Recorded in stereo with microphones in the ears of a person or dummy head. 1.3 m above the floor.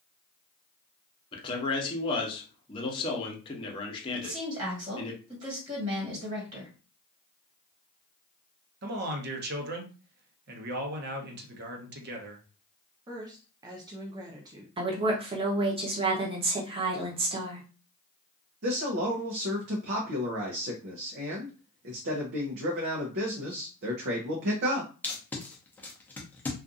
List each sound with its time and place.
1.3 s a man speaking: 25° left (ahead or behind), 0.8 m
4.1 s a woman speaking: 40° right (ahead or behind), 1.5 m
8.8 s a man speaking: 50° right (ahead or behind), 0.8 m
13.1 s a woman speaking: 25° right (ahead or behind), 0.8 m
14.8 s a woman speaking: 30° right (ahead or behind), 0.8 m
18.6 s a man speaking: 60° right (ahead or behind), 0.7 m
25.0 s tape being pulled: 10° left (ahead or behind), 0.5 m